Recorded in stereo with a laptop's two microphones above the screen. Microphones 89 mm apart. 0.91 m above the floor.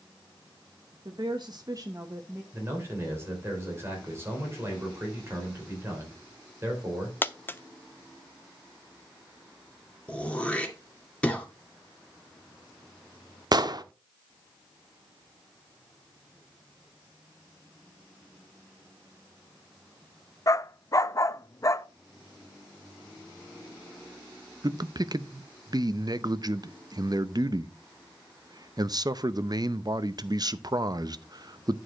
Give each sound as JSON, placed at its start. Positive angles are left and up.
{"t": 1.1, "sound": "a woman speaking", "side_deg": -55, "distance_m": 1.2}
{"t": 2.5, "sound": "a man speaking", "side_deg": -30, "distance_m": 3.0}
{"t": 7.2, "sound": "a dropped coin", "side_deg": 25, "distance_m": 0.7}
{"t": 10.1, "sound": "throat clearing", "side_deg": 15, "distance_m": 2.0}
{"t": 13.5, "sound": "an explosion", "side_deg": -50, "distance_m": 0.7}
{"t": 20.5, "sound": "a dog barking", "side_deg": 40, "distance_m": 0.6}
{"t": 24.6, "sound": "a man speaking", "side_deg": -50, "distance_m": 0.6}